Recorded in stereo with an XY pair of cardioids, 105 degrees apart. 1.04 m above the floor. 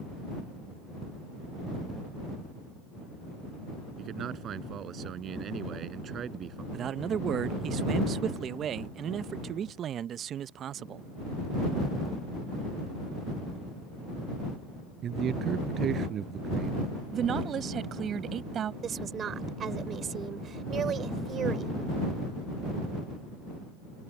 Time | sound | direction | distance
4.0 | a man speaking | 65° right | ?
6.7 | a man speaking | 60° right | ?
15.0 | a man speaking | 55° right | ?
17.1 | a woman speaking | 55° right | ?
18.8 | a woman speaking | 55° right | ?